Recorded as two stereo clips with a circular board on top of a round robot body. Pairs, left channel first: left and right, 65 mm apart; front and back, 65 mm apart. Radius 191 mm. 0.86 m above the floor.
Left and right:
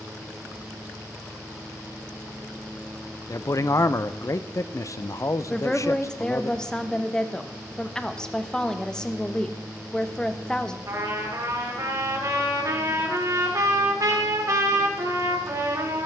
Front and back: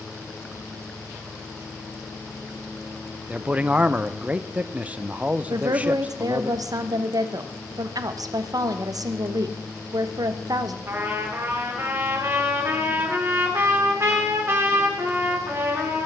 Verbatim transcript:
They're putting armor of great thickness in the hulls of their ships. Reverberates there above San Benedetto, from Alps by falling at a single leap, where for a thousand...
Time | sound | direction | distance
3.3 | a man speaking | 115° left | 0.7 m
5.5 | a woman speaking | 170° left | 1.1 m
10.9 | a trumpet | 130° right | 2.5 m